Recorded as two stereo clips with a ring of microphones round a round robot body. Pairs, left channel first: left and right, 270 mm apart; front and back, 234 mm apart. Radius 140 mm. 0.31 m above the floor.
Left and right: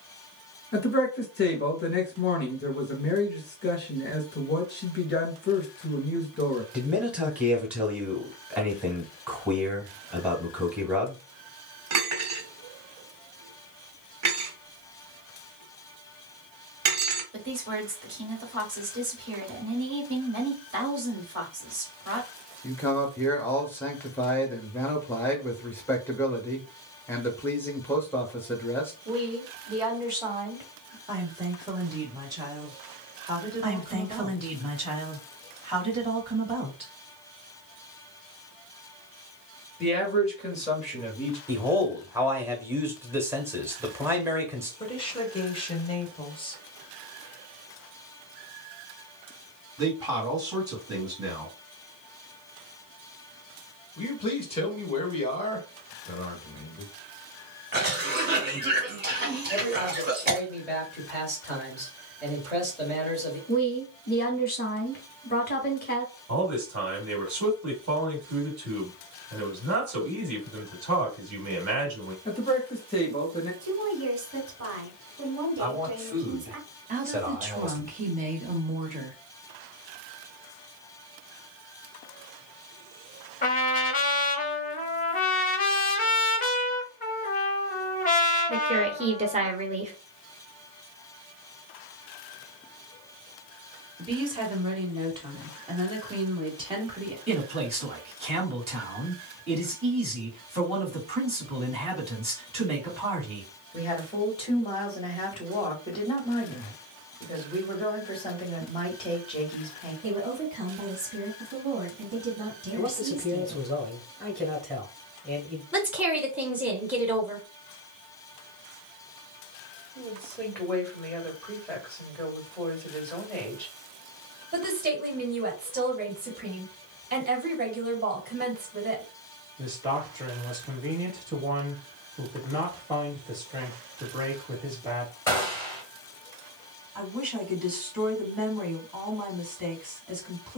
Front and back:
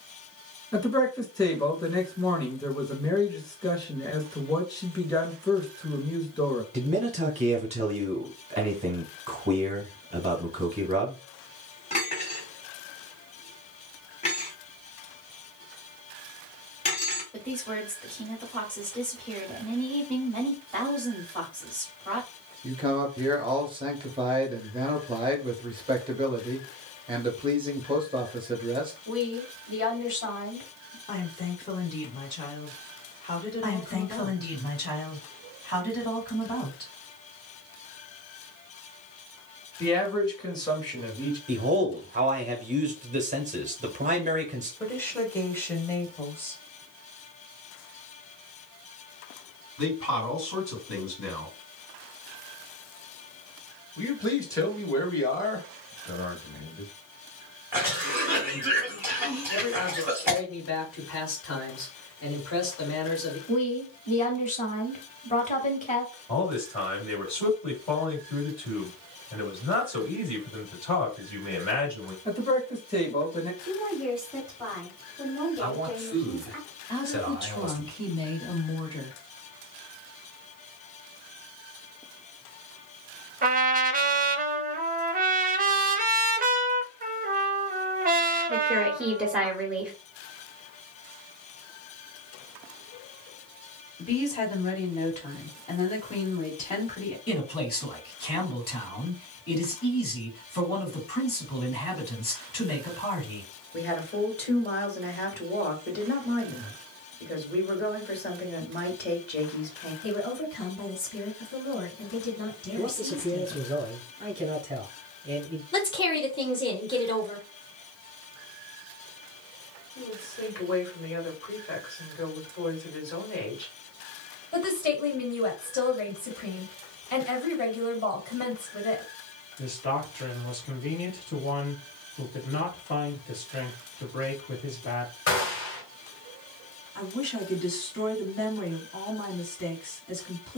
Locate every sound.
0.7 s a man speaking: 65° left, 1.2 m
6.7 s a man speaking: 170° right, 1.3 m
11.9 s cutlery clinking: 65° right, 1.1 m
17.3 s a woman speaking: 85° right, 1.5 m
22.6 s a man speaking: 160° left, 0.9 m
29.1 s a woman speaking: 20° right, 1.8 m
31.1 s a woman speaking: 35° right, 1.4 m
33.6 s a woman speaking: 30° right, 1.9 m
39.8 s a man speaking: 55° left, 1.6 m
41.5 s a man speaking: 165° right, 1.0 m
44.8 s a woman speaking: 65° left, 1.0 m
49.8 s a man speaking: 15° right, 2 m
54.0 s a man speaking: 55° left, 1.2 m
57.7 s a cough: 105° right, 1.5 m
59.5 s a man speaking: 5° left, 1.6 m
63.5 s a woman speaking: 50° left, 1.3 m
66.3 s a man speaking: 55° right, 1.6 m
72.2 s a man speaking: 40° left, 1.3 m
73.6 s a woman speaking: 95° right, 1.5 m
75.6 s a man speaking: 10° right, 1.8 m
76.9 s a woman speaking: 55° right, 1.1 m
83.4 s a trumpet: 140° left, 0.6 m
88.5 s a woman speaking: 100° right, 0.9 m
94.0 s a woman speaking: 30° right, 1.6 m
97.3 s a man speaking: 30° right, 2.0 m
103.7 s a woman speaking: 25° left, 1.4 m
110.0 s a woman speaking: 10° right, 2 m
112.7 s a man speaking: 175° left, 1.3 m
115.7 s a woman speaking: 15° right, 1.1 m
120.0 s a woman speaking: 5° left, 1.7 m
124.5 s a woman speaking: 45° right, 1.6 m
129.6 s a man speaking: 15° right, 1.3 m
135.3 s a gunshot: 10° left, 1.7 m
136.9 s a woman speaking: 5° right, 2.0 m